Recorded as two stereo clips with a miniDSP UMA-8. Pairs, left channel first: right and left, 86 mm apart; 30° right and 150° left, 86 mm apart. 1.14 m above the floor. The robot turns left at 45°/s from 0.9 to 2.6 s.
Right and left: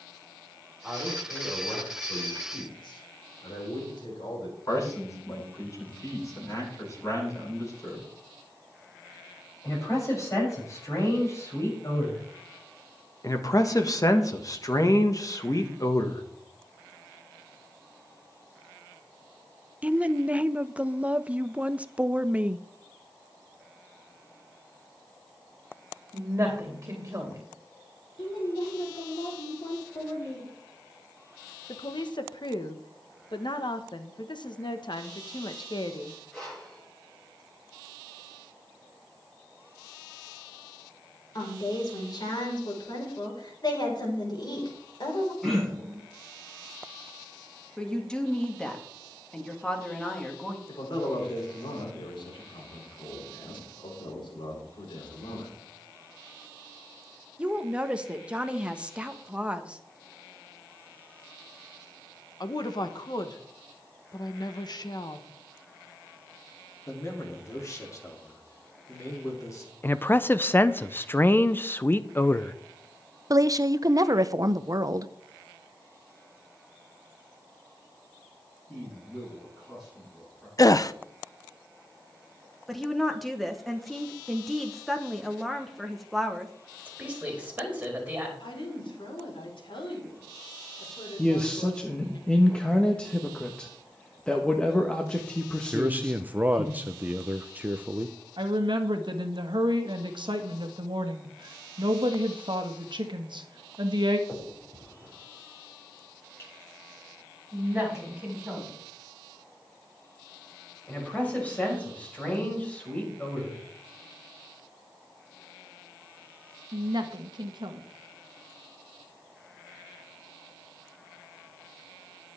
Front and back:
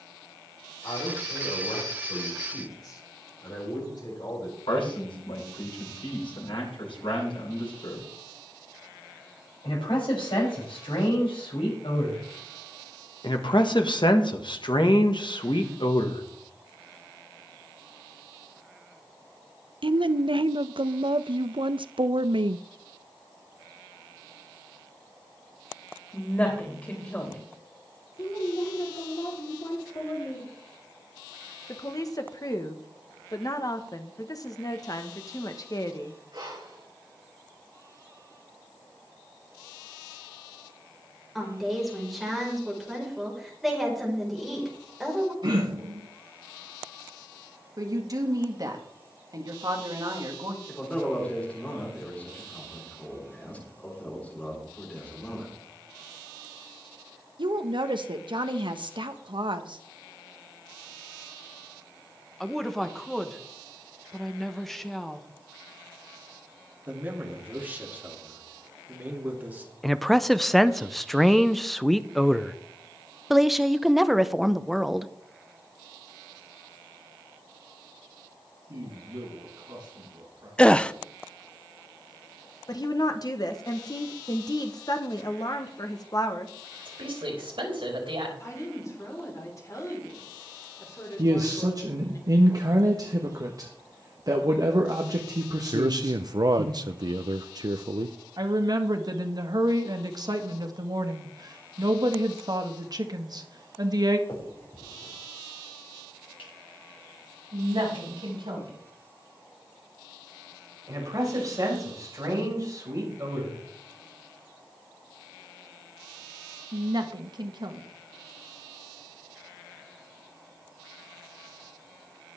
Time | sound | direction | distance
0.8 | a man speaking | 15° left | 4.5 m
4.7 | a man speaking | 35° right | 9.5 m
9.6 | a man speaking | 35° right | 7 m
13.2 | a man speaking | 45° right | 1.5 m
19.8 | a woman speaking | 165° left | 0.6 m
26.1 | a woman speaking | 35° left | 2.5 m
28.2 | a woman speaking | 65° right | 3.5 m
31.7 | a woman speaking | 70° right | 1.2 m
36.3 | breathing | 170° right | 9 m
41.4 | a woman speaking | 120° right | 4.5 m
45.4 | throat clearing | 175° right | 7.5 m
47.8 | a woman speaking | 170° right | 2 m
50.7 | a man speaking | 105° right | 4.5 m
57.4 | a woman speaking | 170° left | 1.2 m
62.4 | a woman speaking | 120° right | 1.1 m
66.9 | a man speaking | 140° right | 2.5 m
69.8 | a man speaking | 120° right | 0.6 m
73.3 | a woman speaking | 60° left | 0.7 m
78.7 | a man speaking | 175° right | 8 m
80.6 | a gasp | 105° right | 0.5 m
82.7 | a woman speaking | straight ahead | 1.0 m
86.8 | a woman speaking | 160° left | 4 m
88.4 | a woman speaking | 80° right | 4 m
91.2 | a man speaking | 165° right | 1.2 m
95.7 | a man speaking | 155° left | 0.6 m
98.4 | a woman speaking | 110° left | 1.6 m
104.3 | a finger snap | 30° right | 6.5 m
107.5 | a woman speaking | 165° left | 6.5 m
110.9 | a man speaking | 160° right | 5 m
116.7 | a woman speaking | 120° left | 1.4 m